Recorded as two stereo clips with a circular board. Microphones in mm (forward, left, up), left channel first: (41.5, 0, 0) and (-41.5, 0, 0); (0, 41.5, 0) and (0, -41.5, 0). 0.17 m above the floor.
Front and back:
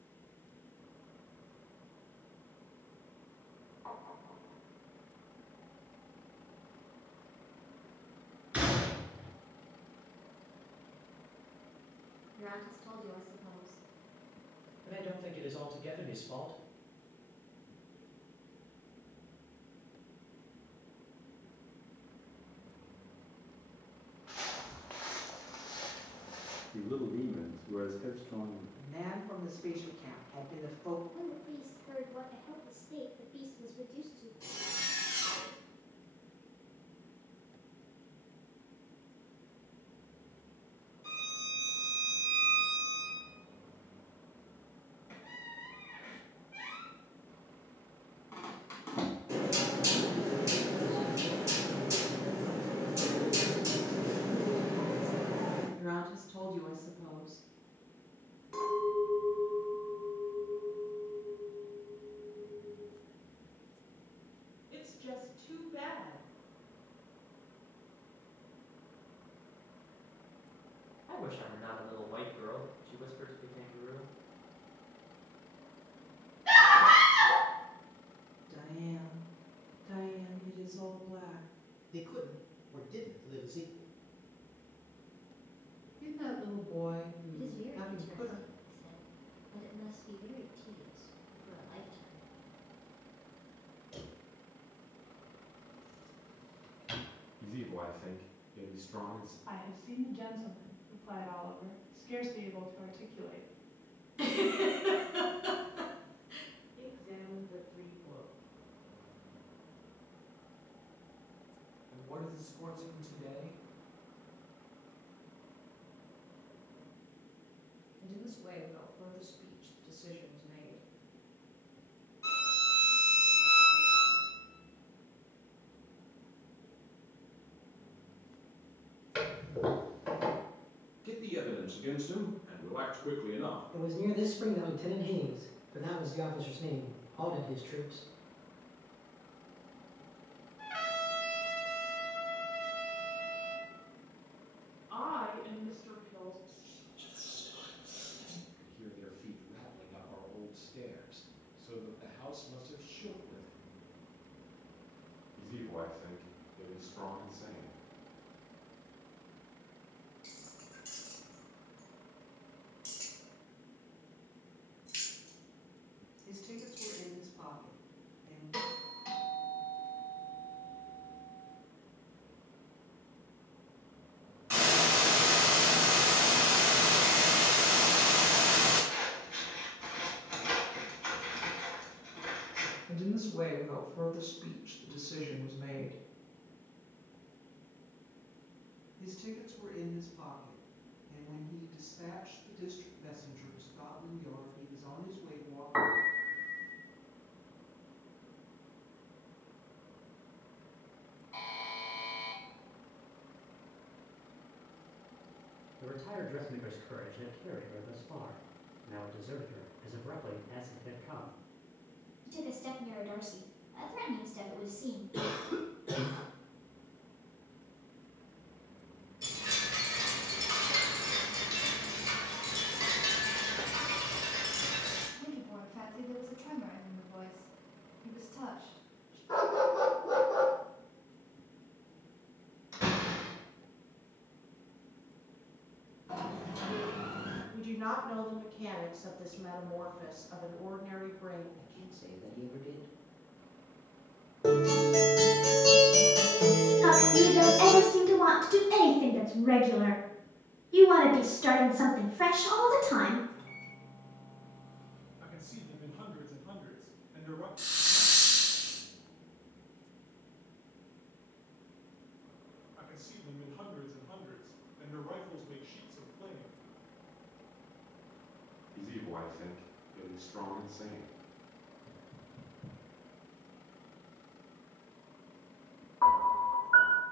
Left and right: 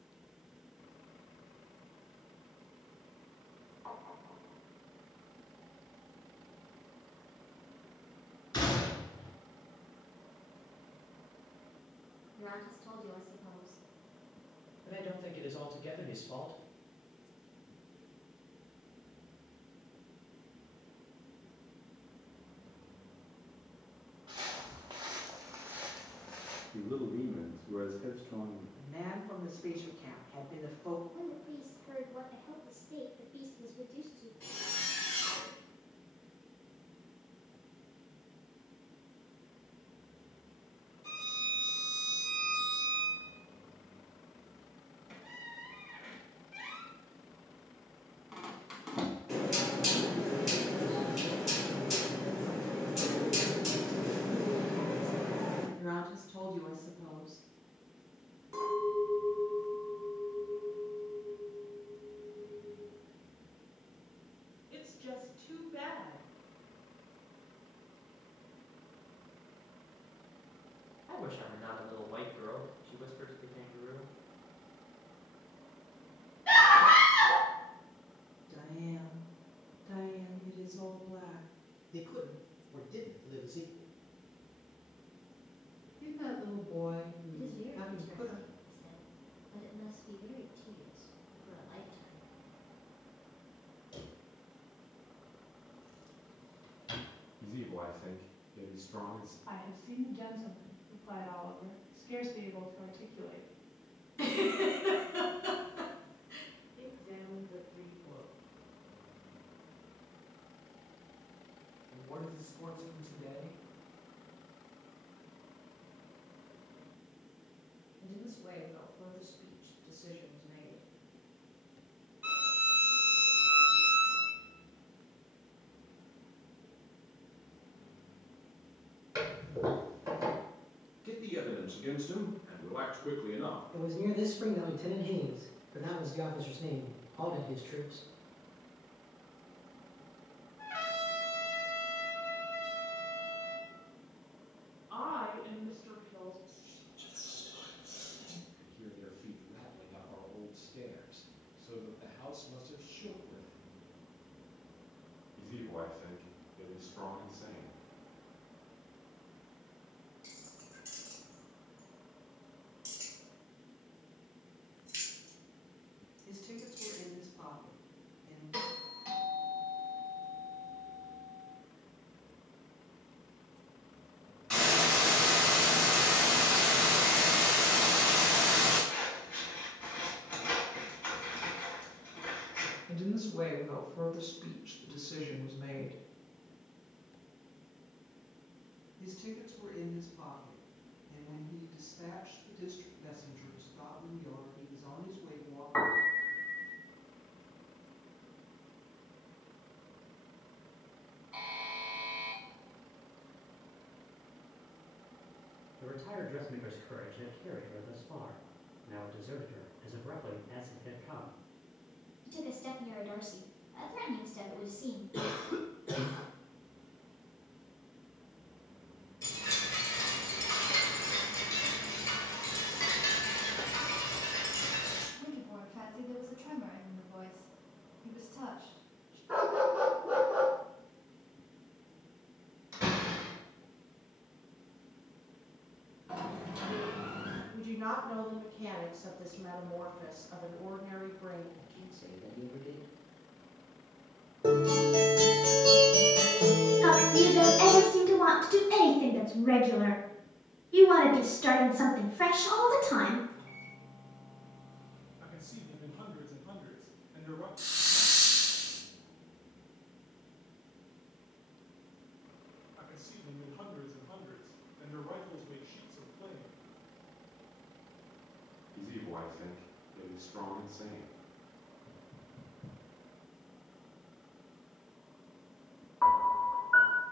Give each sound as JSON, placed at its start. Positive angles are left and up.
{"t": 3.9, "sound": "tapping", "azimuth_deg": -30, "distance_m": 0.7}
{"t": 8.5, "sound": "a gunshot", "azimuth_deg": 110, "distance_m": 0.5}
{"t": 12.4, "sound": "a woman speaking", "azimuth_deg": 120, "distance_m": 1.4}
{"t": 14.8, "sound": "a man speaking", "azimuth_deg": 75, "distance_m": 1.6}
{"t": 24.3, "sound": "footsteps", "azimuth_deg": -90, "distance_m": 1.0}
{"t": 26.7, "sound": "a man speaking", "azimuth_deg": -120, "distance_m": 1.3}
{"t": 28.8, "sound": "a woman speaking", "azimuth_deg": -110, "distance_m": 1.6}
{"t": 31.1, "sound": "a woman speaking", "azimuth_deg": -120, "distance_m": 1.5}
{"t": 34.4, "sound": "a zipper", "azimuth_deg": 30, "distance_m": 1.4}
{"t": 41.0, "sound": "a violin", "azimuth_deg": 45, "distance_m": 1.3}
{"t": 45.1, "sound": "a squeak", "azimuth_deg": -10, "distance_m": 0.5}
{"t": 49.3, "sound": "knocking", "azimuth_deg": -175, "distance_m": 1.4}
{"t": 55.8, "sound": "a woman speaking", "azimuth_deg": 45, "distance_m": 1.8}
{"t": 58.5, "sound": "a clink", "azimuth_deg": -85, "distance_m": 1.0}
{"t": 64.7, "sound": "a woman speaking", "azimuth_deg": 15, "distance_m": 1.5}
{"t": 71.1, "sound": "a man speaking", "azimuth_deg": 0, "distance_m": 1.5}
{"t": 76.5, "sound": "a scream", "azimuth_deg": 120, "distance_m": 1.3}
{"t": 78.5, "sound": "a woman speaking", "azimuth_deg": 95, "distance_m": 1.8}
{"t": 81.9, "sound": "a man speaking", "azimuth_deg": 75, "distance_m": 1.9}
{"t": 86.0, "sound": "a woman speaking", "azimuth_deg": 100, "distance_m": 1.3}
{"t": 87.3, "sound": "a woman speaking", "azimuth_deg": 50, "distance_m": 1.8}
{"t": 93.9, "sound": "a drawer", "azimuth_deg": 85, "distance_m": 1.5}
{"t": 97.4, "sound": "a man speaking", "azimuth_deg": 75, "distance_m": 1.7}
{"t": 99.5, "sound": "a woman speaking", "azimuth_deg": 90, "distance_m": 1.5}
{"t": 104.2, "sound": "a giggle", "azimuth_deg": 115, "distance_m": 1.9}
{"t": 106.8, "sound": "a woman speaking", "azimuth_deg": -45, "distance_m": 1.2}
{"t": 111.9, "sound": "a man speaking", "azimuth_deg": 95, "distance_m": 1.2}
{"t": 118.0, "sound": "a woman speaking", "azimuth_deg": 110, "distance_m": 1.3}
{"t": 122.2, "sound": "a violin", "azimuth_deg": -35, "distance_m": 0.9}
{"t": 129.2, "sound": "a toilet flushing", "azimuth_deg": -100, "distance_m": 1.7}
{"t": 131.0, "sound": "a man speaking", "azimuth_deg": 15, "distance_m": 1.9}
{"t": 133.7, "sound": "a man speaking", "azimuth_deg": -125, "distance_m": 1.8}
{"t": 140.6, "sound": "a trumpet", "azimuth_deg": 70, "distance_m": 0.6}
{"t": 144.9, "sound": "a woman speaking", "azimuth_deg": -130, "distance_m": 1.4}
{"t": 146.5, "sound": "whispering", "azimuth_deg": 60, "distance_m": 2.0}
{"t": 148.5, "sound": "a man speaking", "azimuth_deg": 95, "distance_m": 1.6}
{"t": 155.4, "sound": "a man speaking", "azimuth_deg": 0, "distance_m": 1.5}
{"t": 160.2, "sound": "keys jangling", "azimuth_deg": -50, "distance_m": 1.0}
{"t": 166.2, "sound": "a woman speaking", "azimuth_deg": 180, "distance_m": 1.0}
{"t": 168.5, "sound": "a doorbell", "azimuth_deg": -50, "distance_m": 1.6}
{"t": 174.5, "sound": "a hiss", "azimuth_deg": 160, "distance_m": 1.5}
{"t": 178.9, "sound": "scissors", "azimuth_deg": 60, "distance_m": 1.2}
{"t": 182.9, "sound": "a woman speaking", "azimuth_deg": -5, "distance_m": 1.7}
{"t": 189.0, "sound": "a woman speaking", "azimuth_deg": 45, "distance_m": 1.9}
{"t": 195.7, "sound": "a piano", "azimuth_deg": 115, "distance_m": 0.5}
{"t": 201.3, "sound": "a buzzer", "azimuth_deg": -30, "distance_m": 0.6}
{"t": 205.8, "sound": "a man speaking", "azimuth_deg": -145, "distance_m": 1.6}
{"t": 212.2, "sound": "a woman speaking", "azimuth_deg": 150, "distance_m": 1.2}
{"t": 215.1, "sound": "a cough", "azimuth_deg": 45, "distance_m": 1.5}
{"t": 219.2, "sound": "a chime", "azimuth_deg": 135, "distance_m": 0.7}
{"t": 225.2, "sound": "a woman speaking", "azimuth_deg": -45, "distance_m": 1.4}
{"t": 229.3, "sound": "a dog barking", "azimuth_deg": -20, "distance_m": 0.7}
{"t": 232.7, "sound": "a door slam", "azimuth_deg": -135, "distance_m": 1.4}
{"t": 236.1, "sound": "a sliding door", "azimuth_deg": -15, "distance_m": 1.0}
{"t": 237.5, "sound": "a woman speaking", "azimuth_deg": -100, "distance_m": 1.5}
{"t": 241.6, "sound": "a man speaking", "azimuth_deg": -150, "distance_m": 1.4}
{"t": 244.4, "sound": "a guitar", "azimuth_deg": -90, "distance_m": 1.2}
{"t": 246.8, "sound": "a woman speaking", "azimuth_deg": 20, "distance_m": 2.0}
{"t": 253.3, "sound": "a microwave", "azimuth_deg": -55, "distance_m": 1.0}
{"t": 255.2, "sound": "a man speaking", "azimuth_deg": -135, "distance_m": 1.7}
{"t": 257.6, "sound": "a hiss", "azimuth_deg": -110, "distance_m": 1.5}
{"t": 262.8, "sound": "a man speaking", "azimuth_deg": 85, "distance_m": 1.3}
{"t": 268.8, "sound": "a man speaking", "azimuth_deg": -70, "distance_m": 1.9}
{"t": 271.9, "sound": "knocking", "azimuth_deg": -155, "distance_m": 1.6}
{"t": 276.0, "sound": "a piano", "azimuth_deg": 20, "distance_m": 0.6}